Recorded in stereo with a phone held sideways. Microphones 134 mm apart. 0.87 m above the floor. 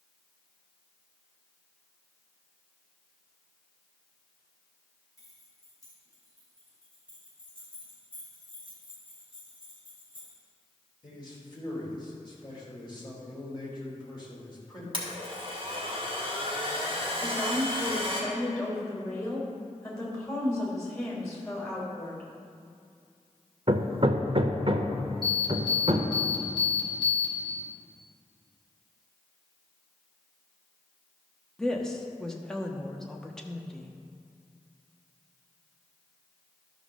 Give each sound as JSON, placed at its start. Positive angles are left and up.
{"t": 5.2, "sound": "keys jangling", "side_deg": 25, "distance_m": 3.5}
{"t": 11.0, "sound": "a man speaking", "side_deg": 35, "distance_m": 3.5}
{"t": 14.9, "sound": "a blender", "side_deg": -40, "distance_m": 1.4}
{"t": 17.2, "sound": "a woman speaking", "side_deg": 25, "distance_m": 3.5}
{"t": 23.7, "sound": "hammering", "side_deg": -45, "distance_m": 0.7}
{"t": 25.2, "sound": "an alarm", "side_deg": 40, "distance_m": 2.5}
{"t": 31.6, "sound": "a woman speaking", "side_deg": 5, "distance_m": 1.0}